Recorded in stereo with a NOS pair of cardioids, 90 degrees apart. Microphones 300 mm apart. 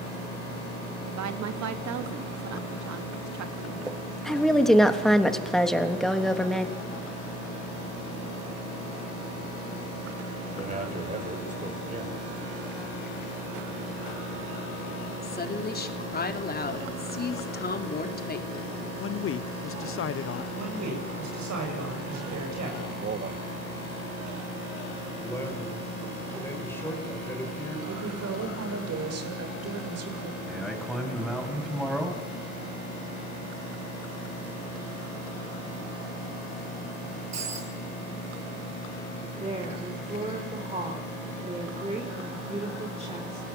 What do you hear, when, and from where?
1.1 s a woman speaking: 65° right, 3 m
3.9 s a woman speaking: straight ahead, 3 m
10.6 s a man speaking: 25° right, 8.5 m
15.2 s a woman speaking: 30° left, 4.5 m
19.0 s a man speaking: 45° left, 0.8 m
20.5 s a man speaking: 65° right, 8 m
22.9 s a man speaking: 40° right, 2.5 m
25.2 s a man speaking: 5° left, 8 m
27.9 s a woman speaking: 55° right, 7 m
30.4 s a man speaking: straight ahead, 8.5 m
37.3 s breaking glass: 60° right, 8.5 m
39.4 s a woman speaking: 20° right, 5 m